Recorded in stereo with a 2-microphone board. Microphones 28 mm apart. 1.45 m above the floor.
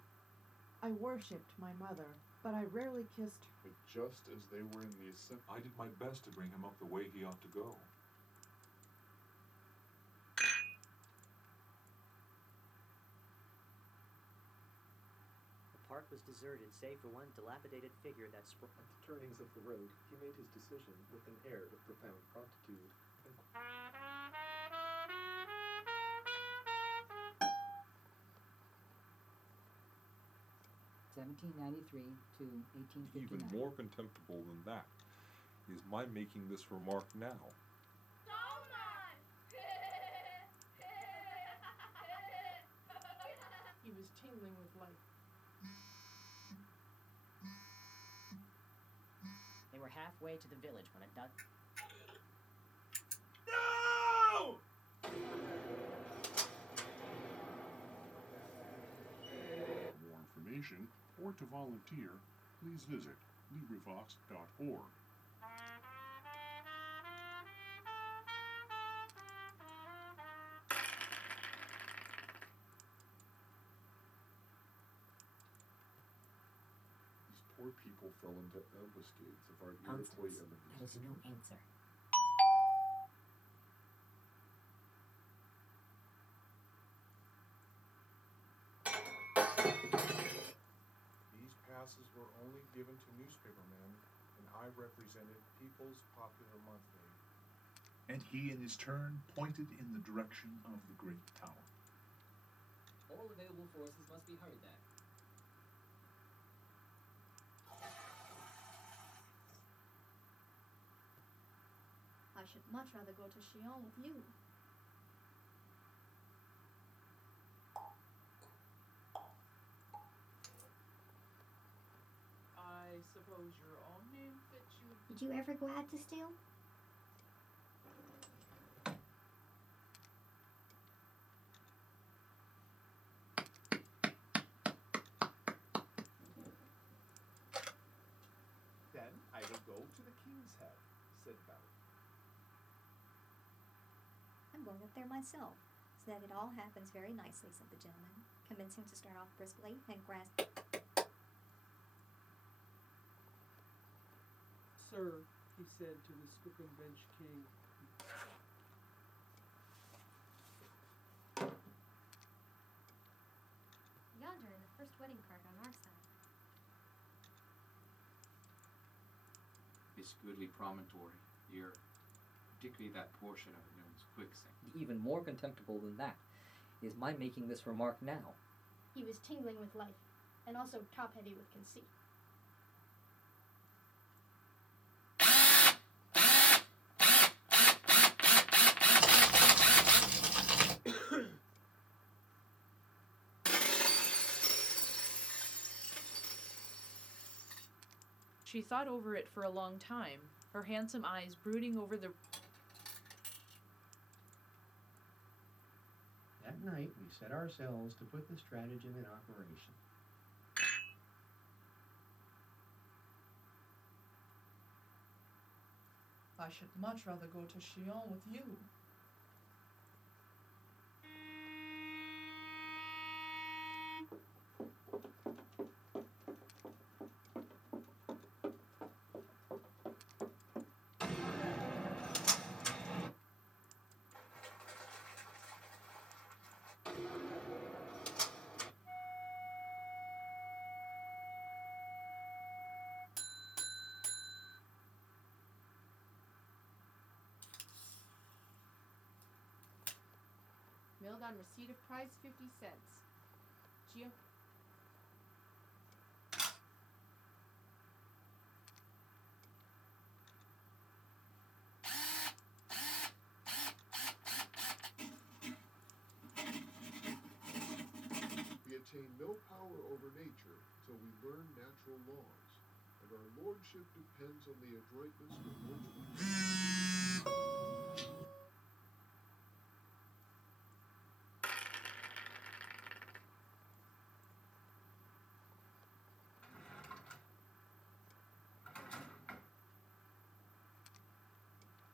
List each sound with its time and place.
0.8 s a woman speaking: 45° right (ahead or behind), 0.6 m
3.6 s a man speaking: 35° left (ahead or behind), 2.5 m
5.5 s a man speaking: 35° left (ahead or behind), 1.9 m
10.4 s a rattle: 30° left (ahead or behind), 2 m
15.7 s a man speaking: 15° right (ahead or behind), 0.7 m
18.8 s a man speaking: 25° left (ahead or behind), 2 m
23.5 s a trumpet: 75° right (ahead or behind), 0.7 m
27.4 s a guitar: 25° left (ahead or behind), 2.5 m
31.1 s a man speaking: 40° right (ahead or behind), 0.9 m
33.0 s a man speaking: 15° right (ahead or behind), 0.5 m
38.3 s laughter: 60° left (ahead or behind), 0.7 m
43.8 s a woman speaking: 25° left (ahead or behind), 2.5 m
45.6 s a phone buzzing: 65° left (ahead or behind), 1.6 m
49.7 s a man speaking: 25° left (ahead or behind), 0.8 m
51.4 s a camera shutter: 20° left (ahead or behind), 1.6 m
53.5 s a scream: 30° left (ahead or behind), 1.6 m
55.0 s a door slam: 50° left (ahead or behind), 2.0 m
59.9 s a man speaking: centre (ahead or behind), 1.0 m
65.4 s a trumpet: 35° left (ahead or behind), 2.5 m
70.7 s a rattle: 70° left (ahead or behind), 0.5 m
77.3 s a man speaking: 40° left (ahead or behind), 1.6 m
79.8 s a woman speaking: 70° left (ahead or behind), 1.4 m
82.1 s a doorbell: 70° left (ahead or behind), 0.6 m
88.8 s breaking glass: 60° right (ahead or behind), 1.0 m
91.3 s a man speaking: 60° left (ahead or behind), 1.2 m
98.1 s a man speaking: 45° right (ahead or behind), 1.0 m
103.1 s a man speaking: 45° left (ahead or behind), 1.7 m
107.7 s a toilet flushing: 50° left (ahead or behind), 2.5 m
112.3 s a woman speaking: 45° right (ahead or behind), 1.1 m
117.8 s a running tap: 15° left (ahead or behind), 1.2 m
122.5 s a woman speaking: 30° left (ahead or behind), 2.5 m
125.1 s a woman speaking: 20° left (ahead or behind), 1.0 m
127.8 s a sliding door: 35° right (ahead or behind), 0.6 m
133.4 s a clap: 60° right (ahead or behind), 0.5 m
136.2 s a camera shutter: 30° right (ahead or behind), 0.9 m
138.9 s a man speaking: 35° right (ahead or behind), 1.1 m
144.5 s a woman speaking: 5° left (ahead or behind), 0.9 m
150.4 s a clap: 25° left (ahead or behind), 1.6 m
154.8 s a woman speaking: 85° left, 1.0 m
158.0 s a zipper: 10° left (ahead or behind), 0.7 m
164.1 s a woman speaking: 5° left (ahead or behind), 1.0 m
170.0 s a man speaking: 55° left (ahead or behind), 2 m
174.6 s a man speaking: centre (ahead or behind), 0.6 m
178.9 s a woman speaking: 55° left (ahead or behind), 1.8 m
185.2 s a drill: 65° left (ahead or behind), 0.8 m
189.0 s crumpling: 75° right (ahead or behind), 1.5 m
190.8 s a cough: 35° left (ahead or behind), 0.6 m
193.4 s dishes clattering: 45° left (ahead or behind), 0.6 m
198.5 s a woman speaking: 10° left (ahead or behind), 0.6 m
202.2 s a dropped coin: 30° left (ahead or behind), 3 m
206.4 s a man speaking: 70° right (ahead or behind), 1.5 m
210.6 s a rattle: 55° left (ahead or behind), 2.5 m
216.4 s a woman speaking: 20° right (ahead or behind), 1.4 m
221.0 s a violin: 25° left (ahead or behind), 3 m
224.1 s running footsteps: 30° right (ahead or behind), 2.0 m; by 230.7 s 20° left (ahead or behind), 2.5 m
231.0 s a door slam: 25° left (ahead or behind), 2.5 m
234.1 s crushing: 50° left (ahead or behind), 2.0 m
236.8 s a door slam: 50° left (ahead or behind), 2.5 m
238.8 s a flute: 55° left (ahead or behind), 1.3 m
243.2 s a buzzer: 10° right (ahead or behind), 1.4 m
247.4 s tape being pulled: 75° left (ahead or behind), 1.2 m
251.0 s a woman speaking: 10° right (ahead or behind), 0.7 m
256.3 s a camera shutter: 15° right (ahead or behind), 1.2 m
261.8 s a drill: 45° left (ahead or behind), 2.5 m
265.0 s writing: 40° left (ahead or behind), 1.7 m
268.6 s a man speaking: 40° left (ahead or behind), 2.5 m
275.3 s a phone buzzing: 15° right (ahead or behind), 0.8 m
277.3 s a guitar: 25° left (ahead or behind), 1.2 m
281.4 s a rattle: 55° left (ahead or behind), 0.6 m
286.4 s a drawer: 45° left (ahead or behind), 3 m